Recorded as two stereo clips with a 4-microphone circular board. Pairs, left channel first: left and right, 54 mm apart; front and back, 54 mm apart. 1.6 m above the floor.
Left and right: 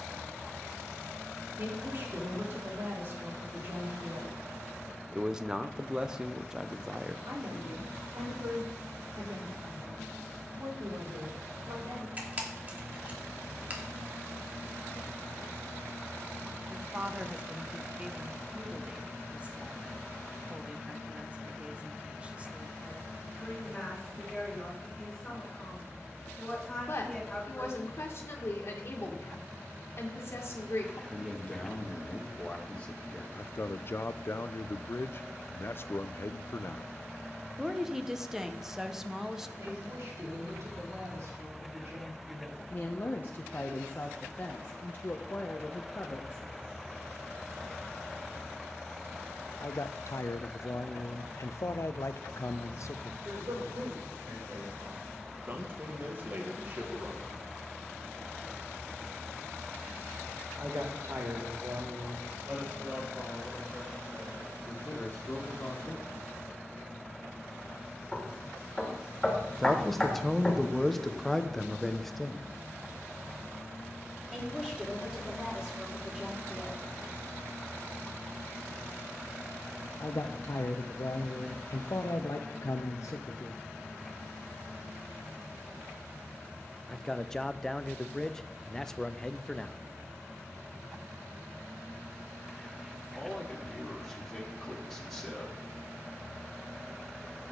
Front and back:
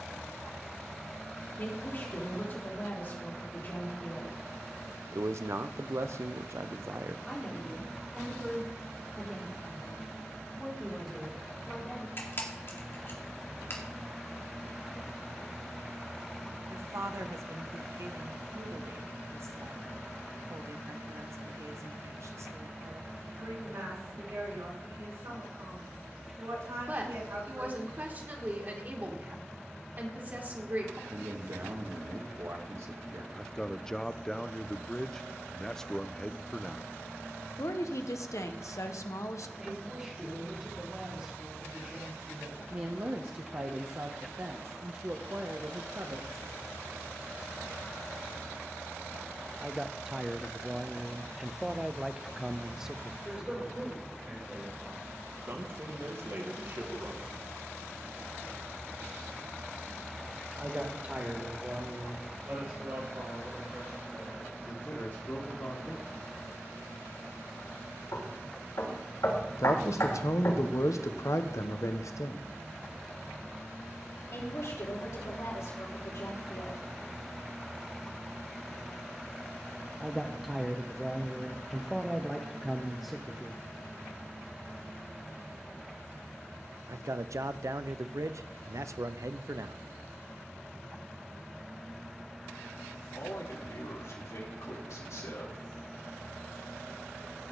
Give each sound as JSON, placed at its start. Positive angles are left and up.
{"t": 1.6, "sound": "a woman speaking", "azimuth_deg": -45, "distance_m": 3.5}
{"t": 5.1, "sound": "a man speaking", "azimuth_deg": -165, "distance_m": 0.6}
{"t": 7.3, "sound": "a woman speaking", "azimuth_deg": -90, "distance_m": 4.0}
{"t": 12.2, "sound": "a camera shutter", "azimuth_deg": -35, "distance_m": 2.0}
{"t": 16.7, "sound": "a woman speaking", "azimuth_deg": -155, "distance_m": 1.3}
{"t": 23.4, "sound": "a woman speaking", "azimuth_deg": 175, "distance_m": 7.5}
{"t": 26.9, "sound": "a woman speaking", "azimuth_deg": 125, "distance_m": 2.0}
{"t": 31.1, "sound": "a man speaking", "azimuth_deg": 155, "distance_m": 1.9}
{"t": 33.3, "sound": "a man speaking", "azimuth_deg": 75, "distance_m": 0.5}
{"t": 37.6, "sound": "a woman speaking", "azimuth_deg": -10, "distance_m": 1.0}
{"t": 39.6, "sound": "a woman speaking", "azimuth_deg": -105, "distance_m": 4.0}
{"t": 42.7, "sound": "a woman speaking", "azimuth_deg": 140, "distance_m": 1.0}
{"t": 49.6, "sound": "a man speaking", "azimuth_deg": 100, "distance_m": 0.6}
{"t": 53.2, "sound": "a man speaking", "azimuth_deg": -110, "distance_m": 6.0}
{"t": 55.5, "sound": "a man speaking", "azimuth_deg": -140, "distance_m": 2.0}
{"t": 60.6, "sound": "a man speaking", "azimuth_deg": -120, "distance_m": 1.7}
{"t": 62.4, "sound": "a man speaking", "azimuth_deg": -150, "distance_m": 5.0}
{"t": 64.6, "sound": "a man speaking", "azimuth_deg": 40, "distance_m": 1.9}
{"t": 68.1, "sound": "knocking", "azimuth_deg": 10, "distance_m": 3.0}
{"t": 69.6, "sound": "a man speaking", "azimuth_deg": 5, "distance_m": 0.9}
{"t": 74.3, "sound": "a woman speaking", "azimuth_deg": -10, "distance_m": 4.5}
{"t": 80.0, "sound": "a man speaking", "azimuth_deg": 95, "distance_m": 0.8}
{"t": 86.9, "sound": "a man speaking", "azimuth_deg": 170, "distance_m": 0.6}
{"t": 93.1, "sound": "a man speaking", "azimuth_deg": 5, "distance_m": 3.5}